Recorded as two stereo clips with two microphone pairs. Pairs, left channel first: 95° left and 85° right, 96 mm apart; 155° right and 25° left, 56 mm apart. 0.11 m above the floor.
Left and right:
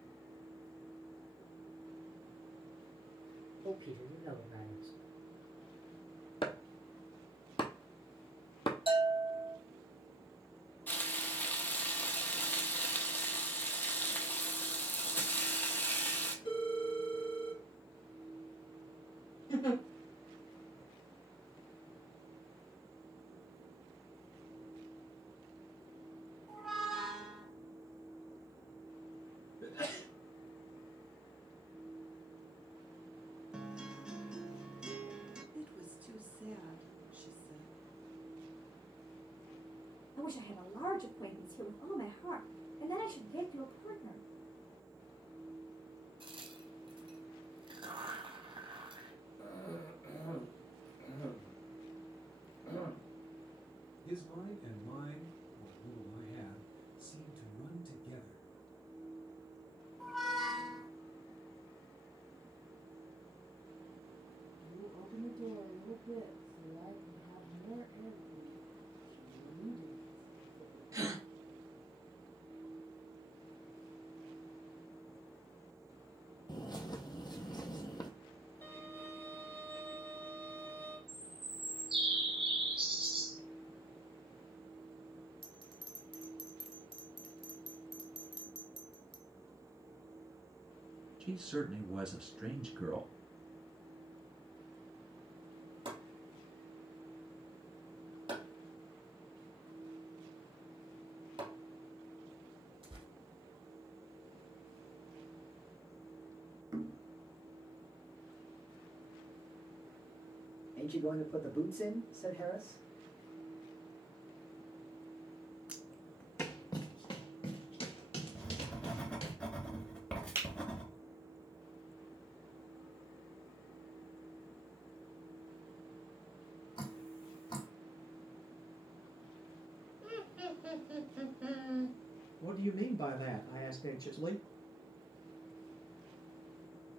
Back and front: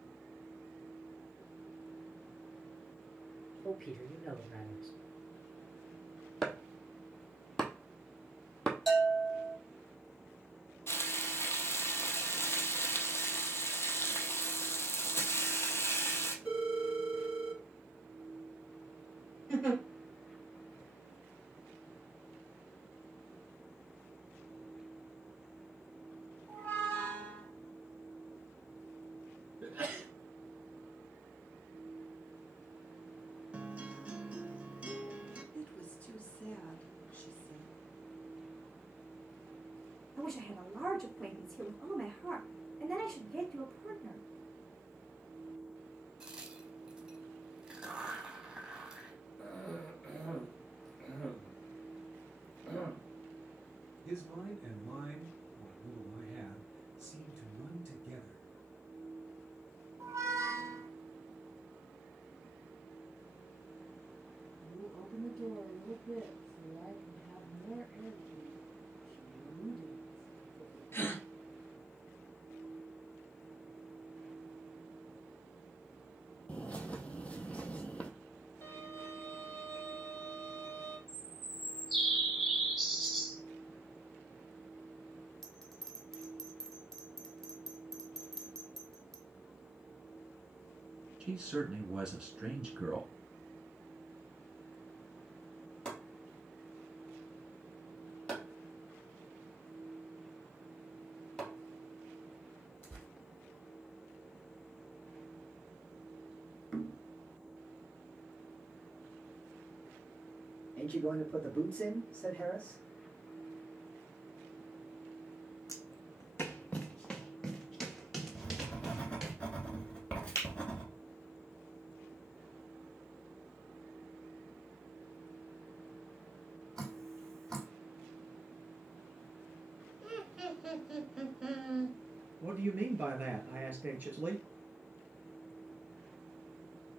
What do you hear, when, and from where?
3.6 s a man speaking: 75° right, 2.5 m
6.4 s chopping: 125° left, 0.7 m
8.9 s a bell: 70° right, 1.9 m
10.9 s frying: 165° left, 0.6 m
16.4 s a phone ringing: 90° left, 2.5 m
19.5 s a giggle: 115° left, 3 m
26.5 s a squeak: 165° right, 1.1 m
29.6 s a sneeze: 60° left, 1.7 m
33.5 s a guitar: 10° right, 0.7 m
35.5 s a woman speaking: 135° right, 1.2 m
40.2 s a woman speaking: 120° left, 2.0 m
46.2 s a crack: 55° right, 0.9 m
49.4 s a cough: 125° left, 1.8 m
54.0 s a man speaking: 100° left, 2.5 m
60.0 s a squeak: 10° left, 0.5 m
64.6 s a woman speaking: 80° right, 2.5 m
70.9 s a gasp: 130° right, 0.7 m
76.5 s a bird: 135° left, 0.7 m
78.6 s a violin: 160° left, 1.0 m
81.1 s a bird: 75° right, 1.7 m
85.4 s a bell: 120° left, 0.8 m
91.2 s a man speaking: 20° right, 1.5 m
95.8 s chopping: 85° right, 2.5 m
102.8 s tearing paper: 100° right, 2.5 m
106.7 s knocking: 75° right, 1.4 m
110.8 s a man speaking: 145° left, 1.7 m
115.7 s footsteps: 160° right, 0.7 m; by 119.3 s 105° left, 2.5 m
118.3 s writing: 160° left, 1.2 m
120.3 s a finger snap: 145° right, 1.8 m
126.8 s dripping: 125° left, 2.5 m
130.0 s laughter: 45° right, 1.1 m
132.4 s a man speaking: 70° left, 2 m